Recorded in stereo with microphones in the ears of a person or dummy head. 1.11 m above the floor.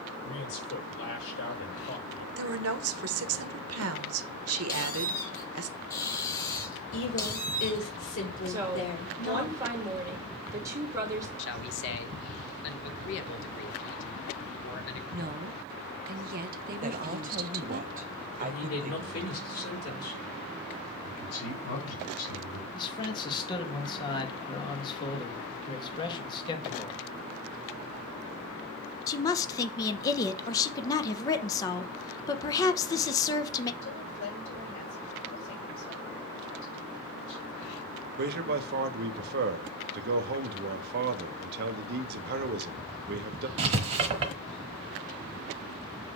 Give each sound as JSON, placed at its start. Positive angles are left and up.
{"t": 0.2, "sound": "a man speaking", "side_deg": 85, "distance_m": 5.0}
{"t": 2.4, "sound": "a woman speaking", "side_deg": -65, "distance_m": 1.0}
{"t": 4.7, "sound": "a squeak", "side_deg": 15, "distance_m": 1.1}
{"t": 6.9, "sound": "a woman speaking", "side_deg": 65, "distance_m": 1.9}
{"t": 8.5, "sound": "a woman speaking", "side_deg": -20, "distance_m": 2.5}
{"t": 11.4, "sound": "a man speaking", "side_deg": 65, "distance_m": 1.1}
{"t": 15.1, "sound": "a woman speaking", "side_deg": -40, "distance_m": 0.6}
{"t": 16.8, "sound": "a woman speaking", "side_deg": -35, "distance_m": 0.8}
{"t": 18.4, "sound": "a woman speaking", "side_deg": 80, "distance_m": 4.0}
{"t": 21.1, "sound": "a man speaking", "side_deg": 85, "distance_m": 4.0}
{"t": 22.7, "sound": "a man speaking", "side_deg": 25, "distance_m": 1.4}
{"t": 29.1, "sound": "a woman speaking", "side_deg": 20, "distance_m": 0.7}
{"t": 33.8, "sound": "a woman speaking", "side_deg": 75, "distance_m": 4.5}
{"t": 38.2, "sound": "a man speaking", "side_deg": -55, "distance_m": 0.9}
{"t": 43.6, "sound": "writing", "side_deg": -40, "distance_m": 1.1}